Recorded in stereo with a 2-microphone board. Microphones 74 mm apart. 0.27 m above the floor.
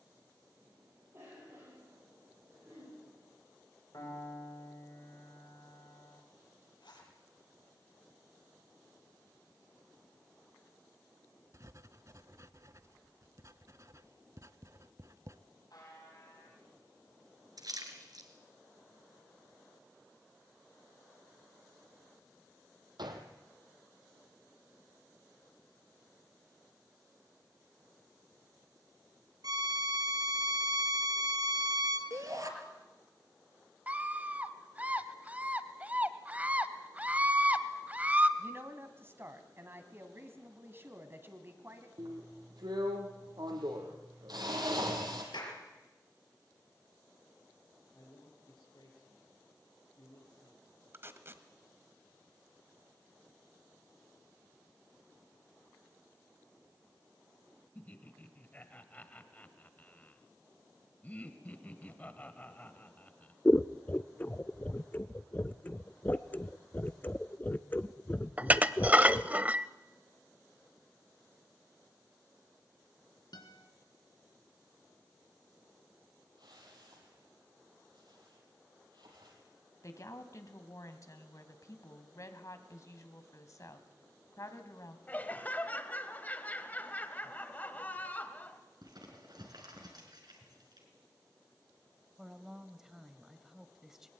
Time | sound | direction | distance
0.6 | a cough | 35° right (ahead or behind) | 9.5 m
3.9 | a piano | 60° left (ahead or behind) | 9.5 m
6.8 | a zipper | 80° left | 6 m
11.5 | writing | 45° right (ahead or behind) | 0.6 m
15.7 | a buzzer | 60° left (ahead or behind) | 6.5 m
17.6 | a splash | 60° right (ahead or behind) | 3 m
23.0 | a gunshot | 85° right | 2.5 m
29.4 | a violin | 60° right (ahead or behind) | 1.5 m
32.1 | a shout | 55° right (ahead or behind) | 4.5 m
33.9 | a scream | 20° right (ahead or behind) | 1.2 m
38.4 | a woman speaking | 35° right (ahead or behind) | 1.7 m
42.0 | a drill | 75° right (ahead or behind) | 4 m
45.3 | a clap | 80° left | 5 m
47.9 | a man speaking | 70° left (ahead or behind) | 6 m
50.9 | tape being pulled | 35° right (ahead or behind) | 1.2 m
57.8 | laughter | 20° left (ahead or behind) | 1.4 m
63.5 | scissors | 25° left (ahead or behind) | 0.6 m
68.4 | dishes clattering | 25° right (ahead or behind) | 0.6 m
73.3 | a guitar | 65° left (ahead or behind) | 3 m
76.4 | a whoosh | 85° right | 5.5 m
79.8 | a woman speaking | 45° left (ahead or behind) | 2 m
85.1 | laughter | 20° left (ahead or behind) | 1.6 m
88.8 | crumpling | 70° right (ahead or behind) | 4.5 m
92.2 | a woman speaking | 5° right (ahead or behind) | 1.2 m